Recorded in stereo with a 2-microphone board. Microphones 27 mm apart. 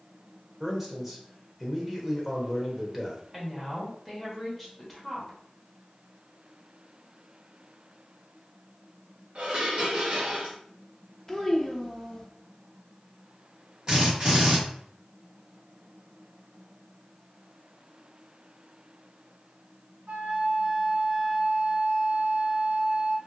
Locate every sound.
0.6 s a man speaking: 10° right (ahead or behind), 1.0 m
3.3 s a woman speaking: centre (ahead or behind), 1.3 m
9.3 s dishes clattering: 50° right (ahead or behind), 0.9 m
11.3 s a child speaking: 20° left (ahead or behind), 0.8 m
13.9 s a drill: 30° right (ahead or behind), 1.6 m
20.1 s a flute: 70° right (ahead or behind), 0.6 m